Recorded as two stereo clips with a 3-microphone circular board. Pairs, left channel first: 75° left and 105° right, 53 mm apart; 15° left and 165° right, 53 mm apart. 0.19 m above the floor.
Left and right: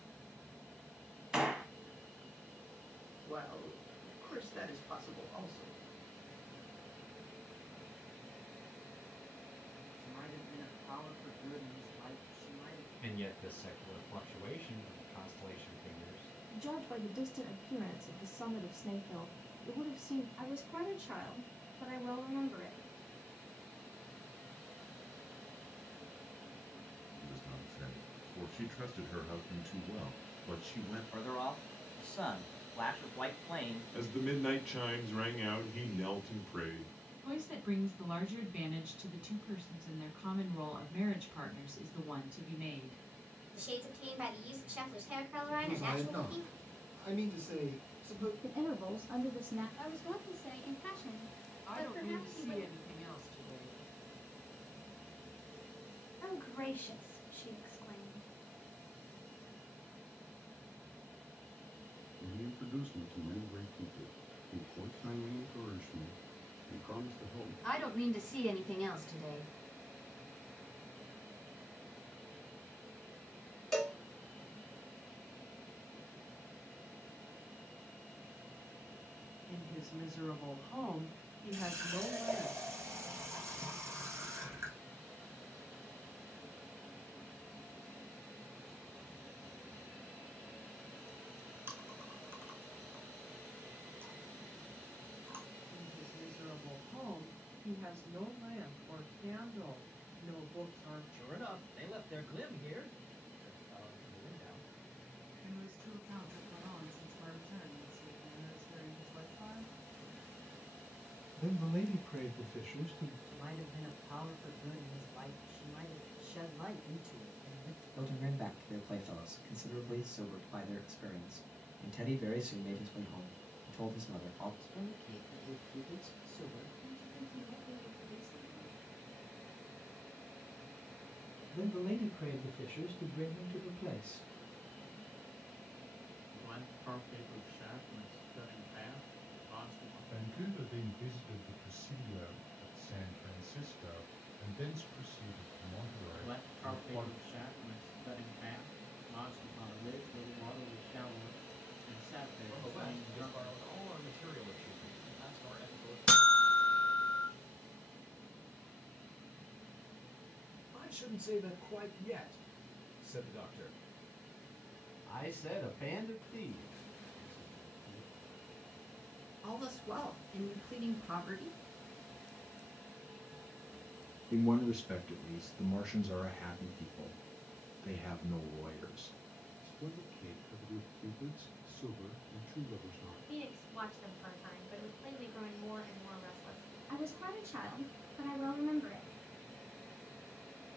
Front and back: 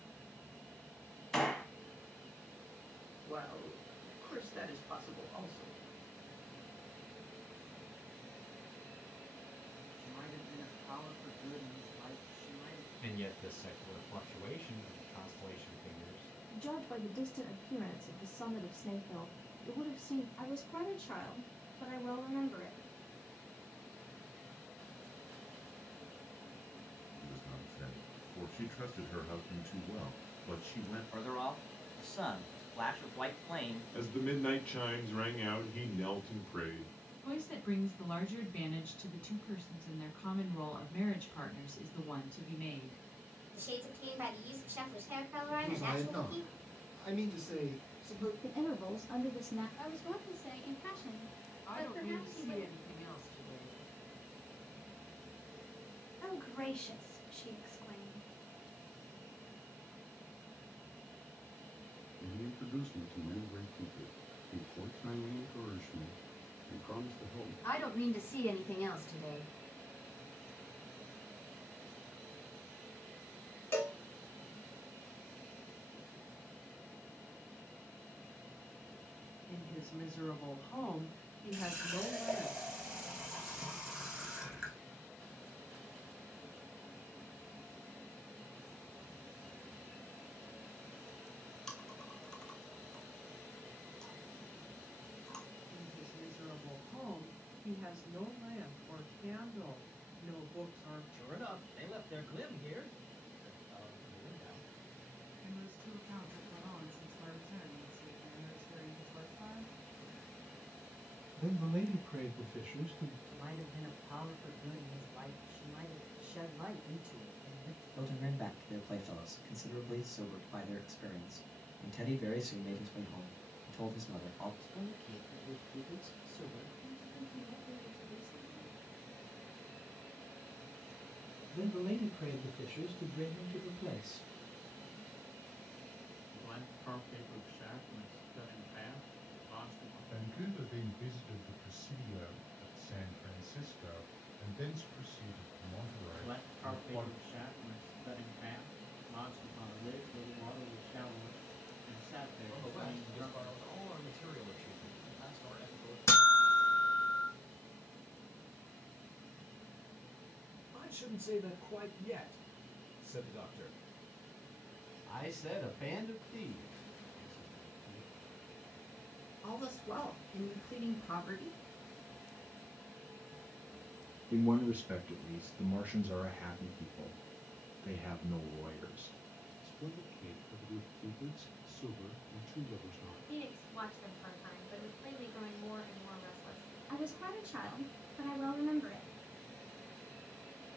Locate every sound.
1.3 s a gunshot: 55° right, 0.7 m
3.3 s a man speaking: 145° right, 1.7 m
10.0 s a man speaking: 150° left, 1.5 m
13.0 s a man speaking: 40° left, 1.3 m
16.5 s a woman speaking: 30° right, 1.0 m
20.4 s a woman speaking: 45° right, 1.8 m
27.2 s a man speaking: 25° right, 1.9 m
31.1 s a man speaking: 85° left, 1.0 m
33.9 s a man speaking: 20° right, 1.2 m
37.2 s a woman speaking: 45° right, 2 m
43.5 s a woman speaking: 155° right, 1.5 m
45.5 s a man speaking: 85° right, 2 m
48.4 s a woman speaking: 70° right, 1.6 m
49.8 s a woman speaking: 35° left, 1.2 m
51.6 s a woman speaking: 15° right, 1.4 m
56.2 s a woman speaking: 90° left, 1.3 m
62.2 s a man speaking: 50° right, 1.6 m
67.6 s a woman speaking: 10° right, 1.4 m
73.7 s a cowbell: 5° right, 0.9 m
79.5 s a woman speaking: 20° right, 1.3 m
81.5 s a running tap: 85° right, 1.9 m
91.7 s chewing: 60° right, 0.8 m
95.7 s a woman speaking: 95° right, 1.7 m
101.1 s a man speaking: 115° right, 1.5 m
105.4 s a woman speaking: 130° right, 1.7 m
111.4 s a man speaking: 160° left, 1.0 m
113.3 s a man speaking: 150° right, 1.0 m
118.0 s a man speaking: 75° right, 1.0 m
124.6 s a man speaking: 35° left, 1.1 m
126.8 s a woman speaking: 95° right, 2.5 m
131.5 s a man speaking: 105° left, 1.7 m
136.3 s a man speaking: 50° right, 1.9 m
140.1 s a man speaking: 85° right, 2 m
146.1 s a man speaking: 160° right, 1.5 m
152.5 s a man speaking: 50° right, 1.9 m
156.1 s a buzzer: 5° left, 1.2 m
160.7 s a man speaking: 160° right, 1.6 m
165.1 s a man speaking: 85° left, 1.3 m
169.4 s a woman speaking: 30° right, 1.8 m
174.3 s a man speaking: 175° right, 1.3 m
179.6 s a man speaking: 80° right, 1.6 m
183.3 s a woman speaking: 25° right, 2 m
186.9 s a woman speaking: 100° right, 2 m